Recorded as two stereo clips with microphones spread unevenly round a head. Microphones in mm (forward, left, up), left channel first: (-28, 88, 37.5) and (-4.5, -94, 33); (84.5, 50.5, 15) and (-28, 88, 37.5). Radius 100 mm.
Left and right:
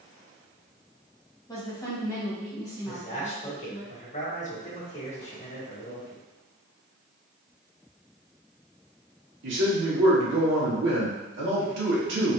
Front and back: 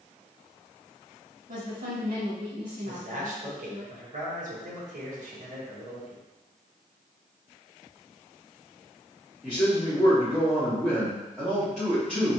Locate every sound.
1.5 s a woman speaking: 170° left, 1.6 m
2.8 s a man speaking: 150° left, 1.6 m
9.4 s a man speaking: 105° right, 2 m